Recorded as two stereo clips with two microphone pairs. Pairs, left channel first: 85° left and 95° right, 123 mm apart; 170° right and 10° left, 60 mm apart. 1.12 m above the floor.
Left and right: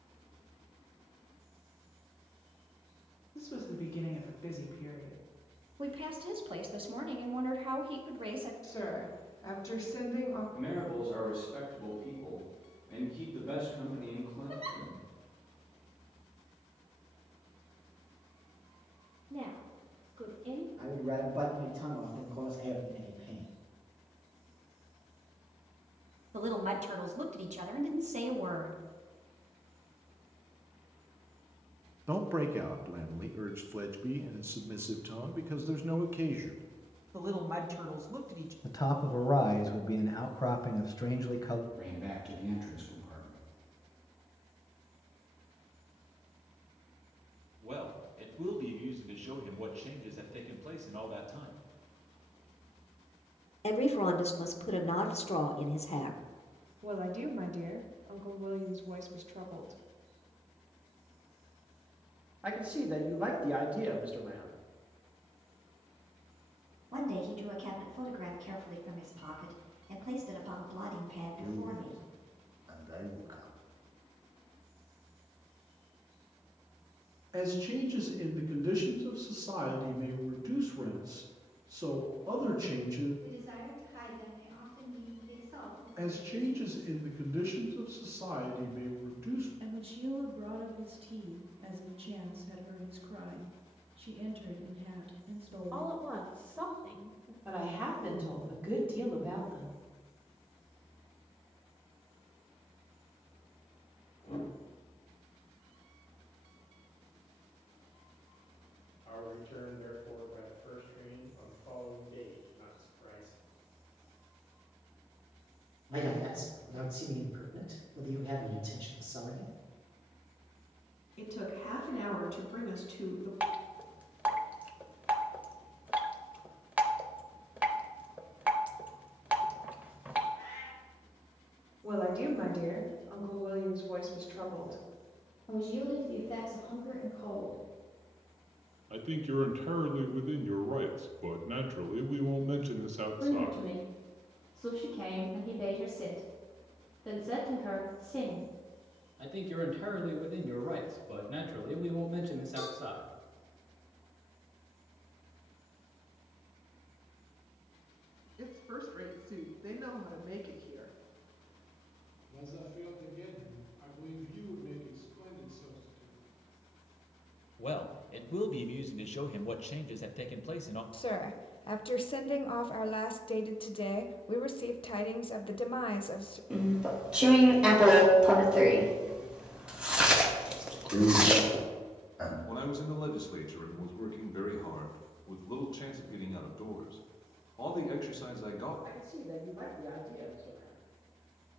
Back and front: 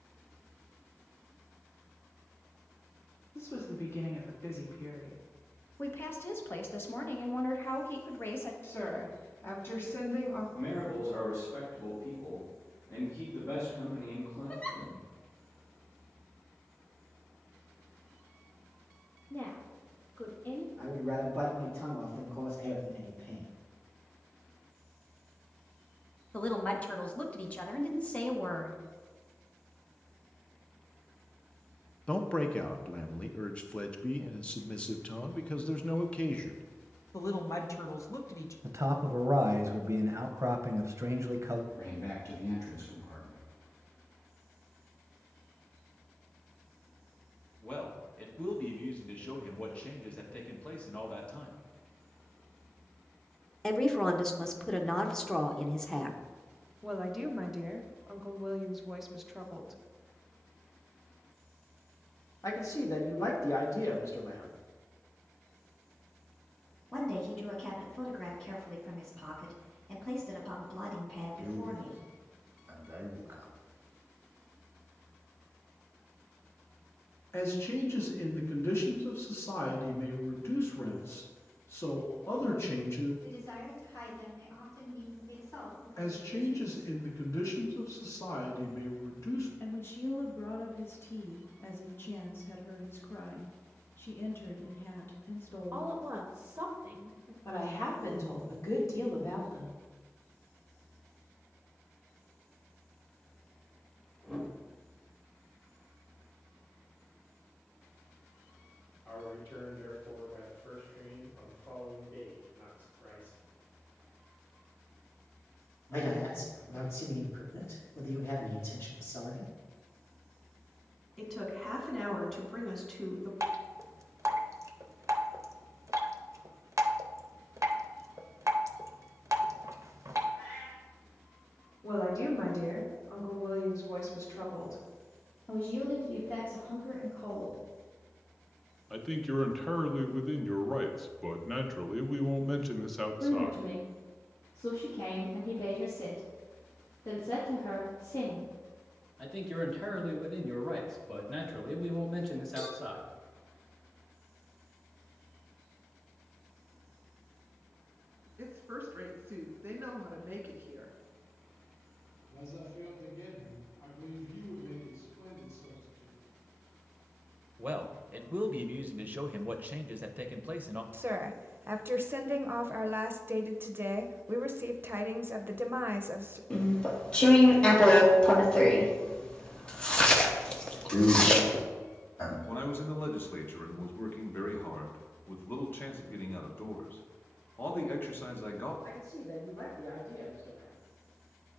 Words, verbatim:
This was the beginning of a busy period. We passed his place this morning and wondered how he could raise a... Sir, after sending off... Marbles are respectable people and keep the best company in Clanton. Now, could any... I would rather bite my tongue off than cause Evan any pain. The little mud turtles looked at each other and didn't say a word. Don't break out, Lamely, urged Fledgeby in a submissive tone, because there's no occasion. The little mud turtles looked at each other. The top of a rise would be an outcropping of strangely colored... Bring back to the entrance compartment. Well, it will be amusing to show him what changes have taken place in all that time. Every Frondus must put a knot of straw in his hat. Well, I do, my dear. Uncle William's voice was troubled. I can see that you like the idea, Mister Brown. One day he drew a cabinet photograph carefully from his pocket and placed it upon the blotting pad before me. And I will come. As changes in the conditions of society may reduce rents, so other changes... The desire to hide them may often mean the assault. As changes in the conditions of society may reduce... And when Sheila brought up his tea, as if Chance had heard his cry, she entered in hat and stole. All at once, something, but I have been told a good deal about them. I will return, therefore, by the first train on the following day, not surprising. Might I ask, without seeming impertinent, whether you have any intention of selling it? It took half an hour to bring us to the... Well, I do, my dear. Uncle William's voice was troubled. I was yielding to the effects of hunger and cold. I think you're entirely within your rights, but naturally we won't mention this outside. Bring her to me. So she came, and he bade her sit. Then said to her, sing. I think you're entirely within your rights, but naturally we won't mention this outside. It's first-rate soup. They know how to make it here. As I failed to get him, I believe you would make a splendid substitute. Well, it will be amusing to show him what changes have taken place in all... Sir, after sending off our last dated today, we received tidings of the demise of... Chewing Emperor Part three. When I was in the legislature and was working very hard, with little chance of getting out of doors, all the exercise I got... I can see that you like the idea, Mister Brown.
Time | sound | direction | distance
3.4 | a woman speaking | 150° left | 1.9 m
5.8 | a woman speaking | 130° right | 0.9 m
8.6 | a woman speaking | 145° left | 1.6 m
10.5 | a man speaking | 165° left | 2 m
14.5 | a giggle | 110° right | 0.9 m
19.3 | a woman speaking | 125° right | 1.6 m
20.8 | a man speaking | 105° right | 2.5 m
26.3 | a woman speaking | 105° right | 0.8 m
32.1 | a man speaking | 140° right | 0.5 m
37.1 | a woman speaking | 160° right | 0.8 m
38.6 | a man speaking | 30° left | 0.5 m
41.7 | a man speaking | straight behind | 1.2 m
47.6 | a man speaking | 105° right | 1.2 m
53.6 | a woman speaking | 110° left | 0.7 m
56.8 | a woman speaking | 80° right | 0.8 m
62.4 | a man speaking | 170° right | 1.2 m
66.9 | a woman speaking | 95° right | 1.3 m
71.4 | a man speaking | 45° right | 1.3 m
77.3 | a man speaking | 145° right | 1.2 m
83.2 | a woman speaking | 150° right | 2.5 m
86.0 | a man speaking | 160° right | 1.6 m
89.6 | a woman speaking | 125° right | 1.2 m
95.7 | a woman speaking | 25° right | 0.7 m
97.5 | a woman speaking | 170° right | 2 m
104.2 | a whoosh | 110° left | 1.2 m
109.0 | a man speaking | 135° left | 1.8 m
115.9 | a man speaking | 135° right | 2.5 m
121.2 | a woman speaking | 110° left | 2 m
123.4 | dripping | 15° right | 0.5 m
130.3 | a cat meowing | 155° left | 1.7 m
131.8 | a woman speaking | 170° right | 2.5 m
135.5 | a woman speaking | 135° left | 1.1 m
138.9 | a man speaking | 85° right | 0.7 m
143.2 | a woman speaking | 175° left | 1.6 m
149.2 | a man speaking | 90° right | 1.1 m
152.6 | a cowbell | 95° right | 1.4 m
158.4 | a woman speaking | 40° right | 1.3 m
162.3 | a man speaking | 165° left | 2.5 m
167.6 | a man speaking | 70° left | 0.5 m
170.9 | a woman speaking | 55° left | 0.5 m
176.5 | chewing | 160° right | 0.7 m
180.9 | a man speaking | 175° left | 2.5 m
182.5 | a man speaking | 140° left | 0.9 m
188.8 | a man speaking | 155° right | 1.7 m